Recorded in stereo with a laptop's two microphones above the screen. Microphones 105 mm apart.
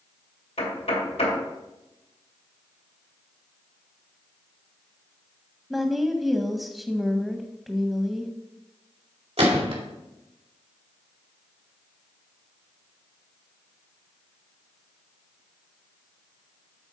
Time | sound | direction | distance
0.6 | knocking | 80° left | 1.9 m
5.7 | a woman speaking | 5° right (ahead or behind) | 0.5 m
9.4 | a gunshot | 80° right | 2 m